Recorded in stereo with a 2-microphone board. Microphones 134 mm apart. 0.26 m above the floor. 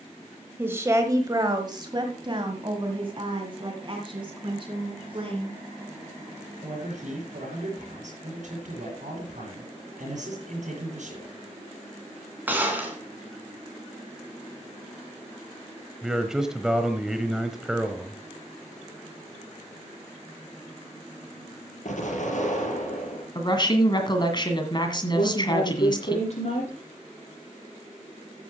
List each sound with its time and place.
0.6 s a woman speaking: 15° right (ahead or behind), 1.3 m; by 5.6 s 40° right (ahead or behind), 3.5 m
6.6 s a man speaking: 65° right (ahead or behind), 7.5 m
12.5 s a gunshot: 15° right (ahead or behind), 3 m
16.0 s a man speaking: 5° right (ahead or behind), 1.0 m
21.9 s an explosion: 70° left (ahead or behind), 3.5 m
23.4 s a woman speaking: 35° left (ahead or behind), 1.7 m
25.1 s a woman speaking: 55° left (ahead or behind), 6.5 m